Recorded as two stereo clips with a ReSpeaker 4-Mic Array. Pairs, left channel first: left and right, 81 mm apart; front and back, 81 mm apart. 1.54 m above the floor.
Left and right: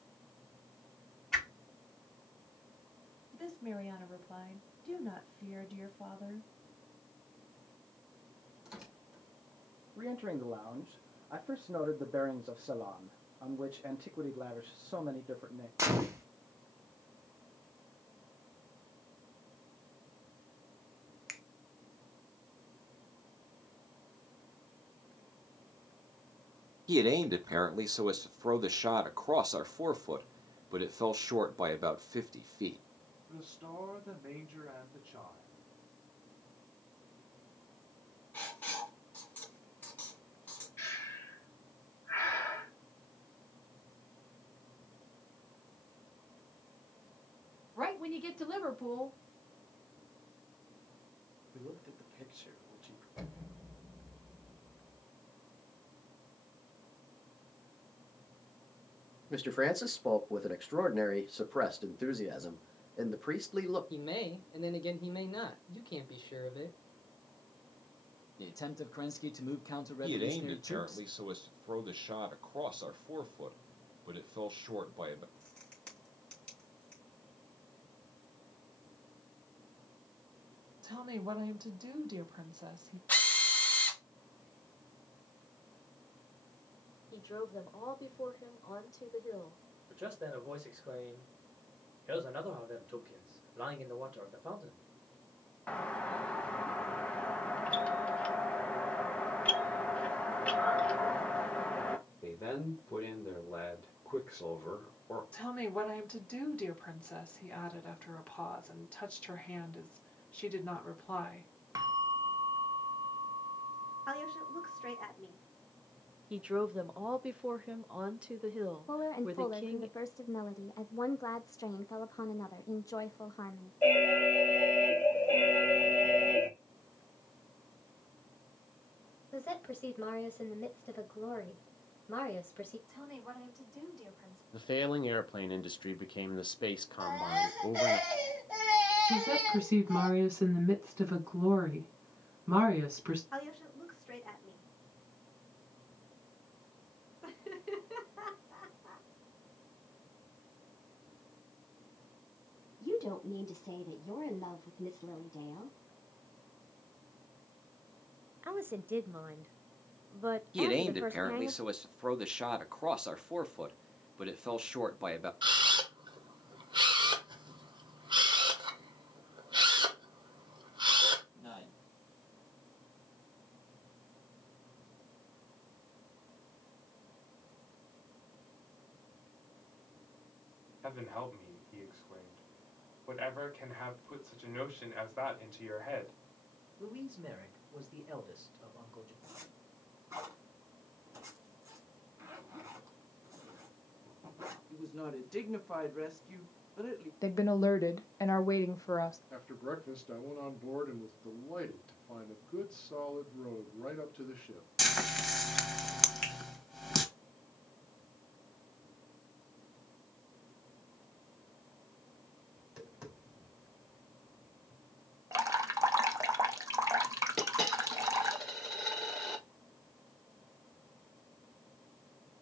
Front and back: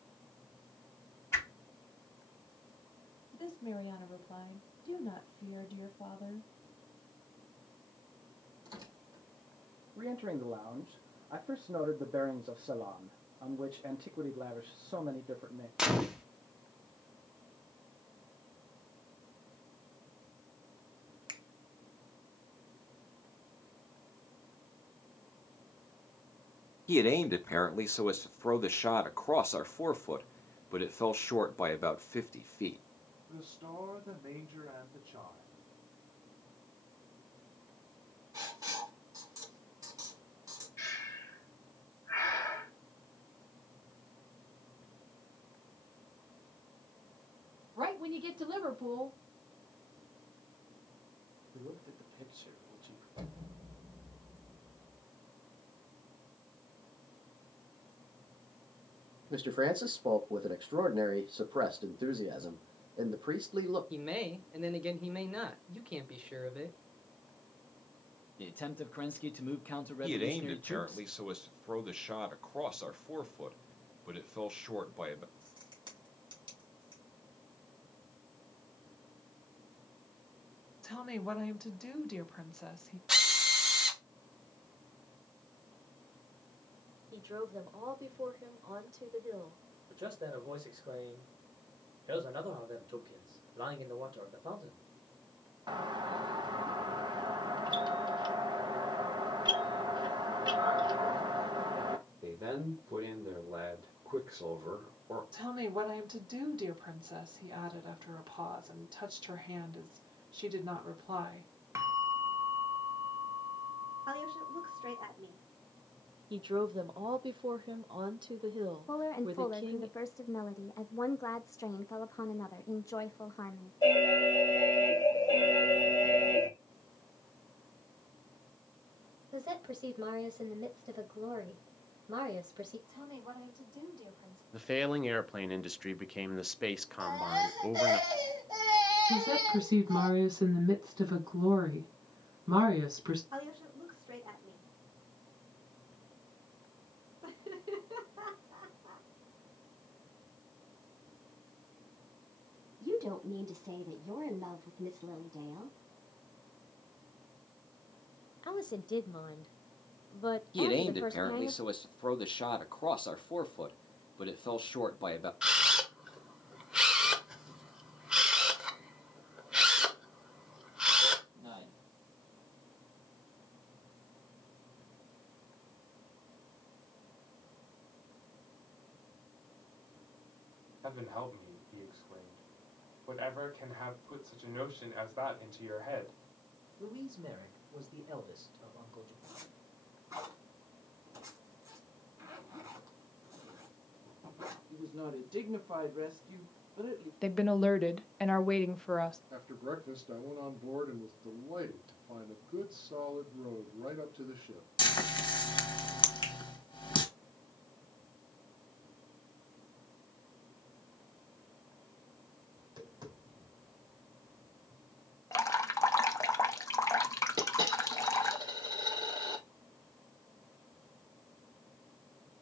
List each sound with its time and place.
1.3 s a whoosh: 10° left, 1.2 m
3.3 s a woman speaking: 10° left, 1.1 m
8.7 s tearing paper: 170° right, 2 m
10.0 s a man speaking: 155° right, 0.9 m
15.8 s a gunshot: 105° right, 0.8 m
21.3 s a finger snap: 175° right, 0.6 m
26.9 s a man speaking: 55° right, 0.7 m
33.3 s a man speaking: 165° right, 1.3 m
38.3 s writing: 155° left, 2 m
40.8 s breathing: 45° left, 1.0 m
47.8 s a woman speaking: 170° left, 1.2 m
51.5 s a man speaking: 170° right, 2 m
53.2 s an explosion: straight behind, 3 m
59.3 s a man speaking: straight behind, 1.1 m
63.9 s a man speaking: 105° left, 0.9 m
68.4 s a man speaking: 65° left, 0.7 m
70.0 s a man speaking: 95° right, 0.9 m
75.3 s a crack: 170° left, 2.5 m
80.8 s a woman speaking: 80° right, 0.9 m
83.1 s a drill: 110° left, 0.9 m
87.1 s a woman speaking: 135° left, 1.1 m
89.9 s a man speaking: 165° right, 2 m
95.7 s a doorbell: 165° left, 0.7 m
102.2 s a man speaking: 155° left, 1.5 m
105.3 s a woman speaking: 165° left, 1.5 m
111.8 s a bell: 130° right, 0.6 m
114.1 s a woman speaking: 170° left, 1.7 m
116.3 s a woman speaking: 165° right, 0.6 m
118.9 s a woman speaking: 50° left, 0.6 m
123.8 s an alarm: 30° left, 1.1 m
129.3 s a woman speaking: 155° left, 1.7 m
132.9 s a woman speaking: straight behind, 3 m
134.5 s a man speaking: 95° left, 0.5 m
137.0 s a baby crying: 160° right, 1.8 m
139.1 s a woman speaking: 150° right, 2 m
143.3 s a woman speaking: 175° left, 1.9 m
147.2 s laughter: straight behind, 2 m
152.8 s a woman speaking: 135° left, 1.3 m
158.4 s a woman speaking: 25° right, 0.5 m
160.5 s a man speaking: 10° right, 0.7 m
165.4 s a camera shutter: 100° right, 0.8 m
171.3 s a man speaking: 165° left, 2.5 m
180.8 s a man speaking: 170° right, 2.5 m
186.8 s a man speaking: 160° right, 1.7 m
189.2 s a zipper: 140° right, 1.7 m
194.7 s a woman speaking: 175° left, 1.1 m
197.2 s a woman speaking: 80° left, 0.5 m
199.3 s a man speaking: 170° left, 1.3 m
204.8 s frying: straight ahead, 1.1 m
206.2 s a finger snap: 165° left, 1.7 m
212.6 s tapping: 170° right, 3 m
215.3 s dripping: 45° right, 0.6 m
217.4 s a dropped coin: 175° left, 2.5 m